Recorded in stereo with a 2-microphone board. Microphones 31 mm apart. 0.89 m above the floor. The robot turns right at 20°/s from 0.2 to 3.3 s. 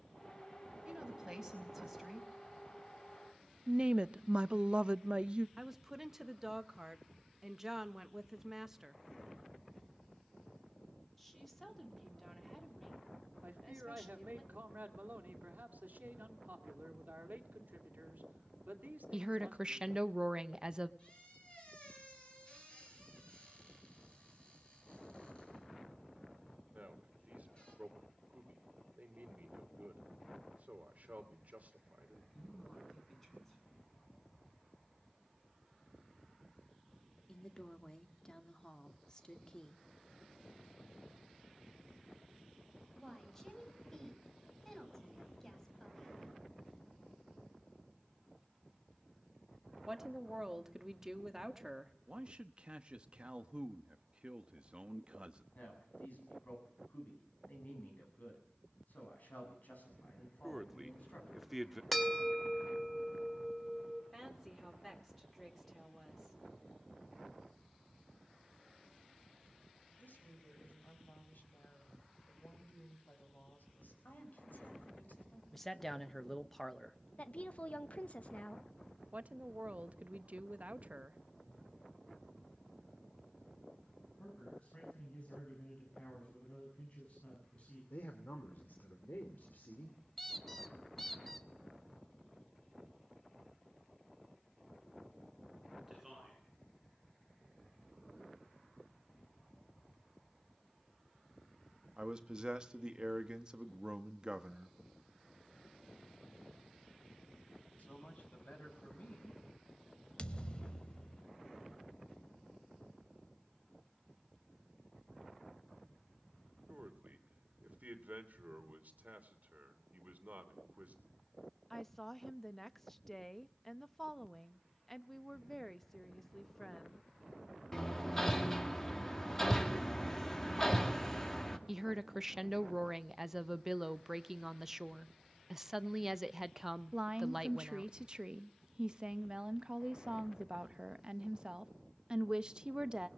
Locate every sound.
0.8 s a woman speaking: 25° right (ahead or behind), 5.5 m; by 2.3 s 5° left (ahead or behind), 5.5 m
3.7 s a woman speaking: 35° right (ahead or behind), 0.5 m
5.6 s a woman speaking: 10° right (ahead or behind), 1.0 m
11.2 s a woman speaking: 10° left (ahead or behind), 3 m
13.4 s a man speaking: 75° right (ahead or behind), 2 m
19.1 s a woman speaking: 30° right (ahead or behind), 0.9 m
21.0 s a squeak: 35° left (ahead or behind), 8.5 m
26.7 s a man speaking: 50° right (ahead or behind), 3 m
32.3 s a man speaking: 10° left (ahead or behind), 8 m
37.3 s a woman speaking: 25° left (ahead or behind), 1.7 m
43.0 s a woman speaking: 15° left (ahead or behind), 5 m
49.9 s a woman speaking: 20° right (ahead or behind), 1.6 m
52.1 s a man speaking: 35° right (ahead or behind), 0.9 m
55.5 s a man speaking: 65° left (ahead or behind), 9 m
60.4 s a man speaking: 10° right (ahead or behind), 1.6 m
61.9 s a bell: centre (ahead or behind), 2.5 m
64.1 s a woman speaking: 5° left (ahead or behind), 3 m
70.0 s a woman speaking: 80° left, 5.5 m
74.0 s a woman speaking: 70° left (ahead or behind), 5 m
75.5 s a man speaking: 10° left (ahead or behind), 1.1 m
77.2 s a woman speaking: 45° left (ahead or behind), 0.9 m
79.1 s a woman speaking: 50° right (ahead or behind), 0.7 m
84.2 s a man speaking: 45° left (ahead or behind), 7 m
87.9 s a man speaking: 85° left, 2.5 m
90.2 s a squeak: 10° left (ahead or behind), 1.2 m
95.9 s a man speaking: 5° right (ahead or behind), 10 m
102.0 s a man speaking: 25° right (ahead or behind), 1.4 m
107.8 s a man speaking: 55° left (ahead or behind), 6 m
110.2 s a thud: 35° left (ahead or behind), 0.9 m
116.7 s a man speaking: 55° right (ahead or behind), 2.5 m
121.7 s a woman speaking: 5° left (ahead or behind), 0.8 m
127.7 s hammering: 10° left (ahead or behind), 1.6 m
131.7 s a woman speaking: 15° right (ahead or behind), 0.5 m
136.9 s a woman speaking: 30° right (ahead or behind), 0.8 m